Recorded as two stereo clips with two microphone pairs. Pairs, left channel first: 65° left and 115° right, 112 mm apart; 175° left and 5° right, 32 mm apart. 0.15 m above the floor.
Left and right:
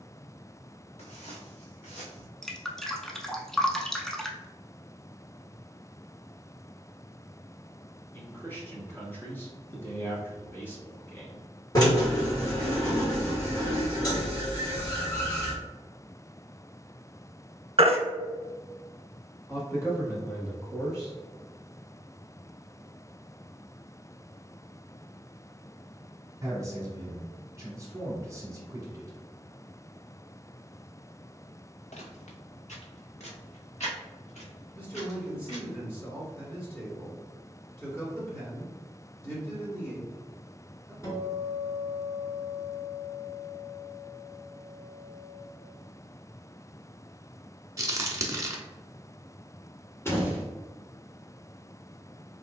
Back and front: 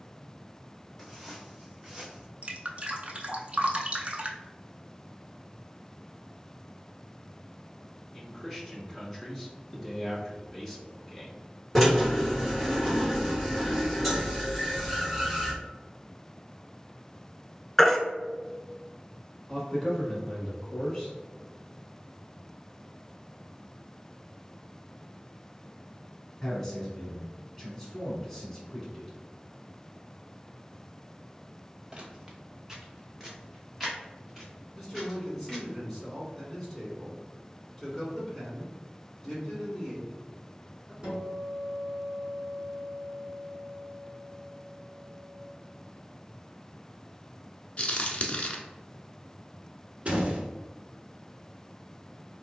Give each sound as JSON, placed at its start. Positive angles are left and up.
{"t": 1.0, "sound": "footsteps", "azimuth_deg": 85, "distance_m": 1.4}
{"t": 2.4, "sound": "dripping", "azimuth_deg": -15, "distance_m": 0.6}
{"t": 8.1, "sound": "a man speaking", "azimuth_deg": 85, "distance_m": 1.2}
{"t": 11.8, "sound": "a drill", "azimuth_deg": 85, "distance_m": 1.9}
{"t": 17.8, "sound": "a baby crying", "azimuth_deg": -105, "distance_m": 0.5}
{"t": 19.5, "sound": "a man speaking", "azimuth_deg": 80, "distance_m": 1.1}
{"t": 26.4, "sound": "a man speaking", "azimuth_deg": -115, "distance_m": 1.2}
{"t": 31.9, "sound": "footsteps", "azimuth_deg": 60, "distance_m": 0.8}
{"t": 34.8, "sound": "a man speaking", "azimuth_deg": 90, "distance_m": 1.5}
{"t": 41.0, "sound": "a guitar", "azimuth_deg": 40, "distance_m": 1.9}
{"t": 47.8, "sound": "a crack", "azimuth_deg": -160, "distance_m": 0.7}
{"t": 50.0, "sound": "a door slam", "azimuth_deg": 10, "distance_m": 1.0}